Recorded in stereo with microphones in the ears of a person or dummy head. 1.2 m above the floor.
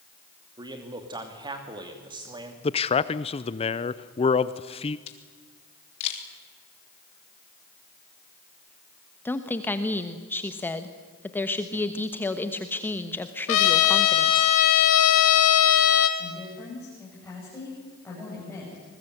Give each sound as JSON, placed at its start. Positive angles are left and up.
{"t": 0.6, "sound": "a man speaking", "side_deg": -25, "distance_m": 2.5}
{"t": 2.6, "sound": "a man speaking", "side_deg": 20, "distance_m": 0.6}
{"t": 5.1, "sound": "a camera shutter", "side_deg": 35, "distance_m": 2.5}
{"t": 9.2, "sound": "a woman speaking", "side_deg": 10, "distance_m": 1.2}
{"t": 13.5, "sound": "a trumpet", "side_deg": 80, "distance_m": 3.0}
{"t": 16.2, "sound": "a woman speaking", "side_deg": 10, "distance_m": 7.5}